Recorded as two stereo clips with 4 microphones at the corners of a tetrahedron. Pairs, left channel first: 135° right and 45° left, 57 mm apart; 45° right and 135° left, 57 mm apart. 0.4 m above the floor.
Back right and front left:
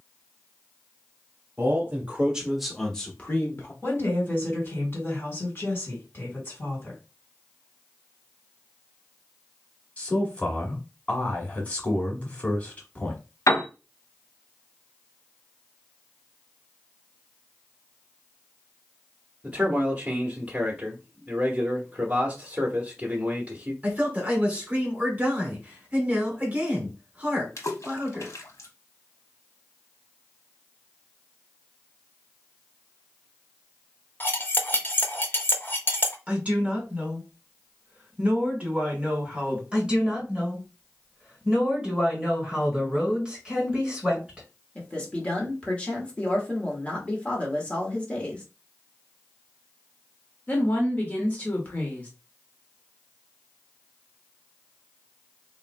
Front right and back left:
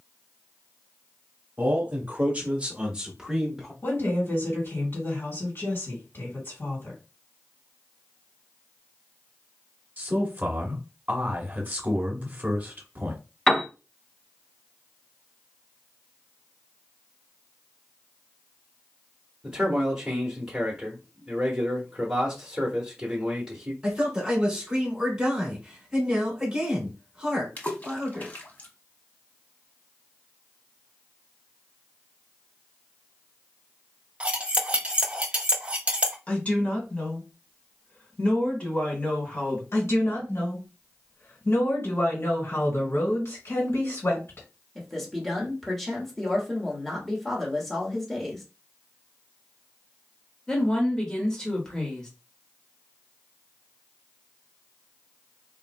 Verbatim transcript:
All encroachments on supreme power. One day a visitor came to the house of Jesse, David's father. So far, I had scored the first point. The turmoil changed in character. Irregular, crevassed surface giving way to huge. I felt that I must scream or die, and now again. Hark, louder. I do not know, nor do I know how. I do not know, nor do I know how the roads can be swept. If this be done, perchance the orphan will not be fatherless all his days. Then one begins to appraise.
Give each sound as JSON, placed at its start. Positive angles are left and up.
{"t": 1.6, "sound": "a man speaking", "azimuth_deg": 85, "distance_m": 1.1}
{"t": 3.8, "sound": "a woman speaking", "azimuth_deg": -80, "distance_m": 1.8}
{"t": 10.0, "sound": "a man speaking", "azimuth_deg": 175, "distance_m": 1.3}
{"t": 13.5, "sound": "a piano", "azimuth_deg": -130, "distance_m": 0.7}
{"t": 19.4, "sound": "a man speaking", "azimuth_deg": 80, "distance_m": 0.8}
{"t": 23.8, "sound": "a man speaking", "azimuth_deg": 75, "distance_m": 1.4}
{"t": 27.6, "sound": "a splash", "azimuth_deg": -105, "distance_m": 0.7}
{"t": 34.2, "sound": "cutlery clinking", "azimuth_deg": -165, "distance_m": 0.6}
{"t": 36.3, "sound": "a woman speaking", "azimuth_deg": -5, "distance_m": 1.4}
{"t": 39.7, "sound": "a woman speaking", "azimuth_deg": -25, "distance_m": 1.7}
{"t": 44.8, "sound": "a man speaking", "azimuth_deg": -125, "distance_m": 1.0}
{"t": 50.5, "sound": "a woman speaking", "azimuth_deg": -110, "distance_m": 1.0}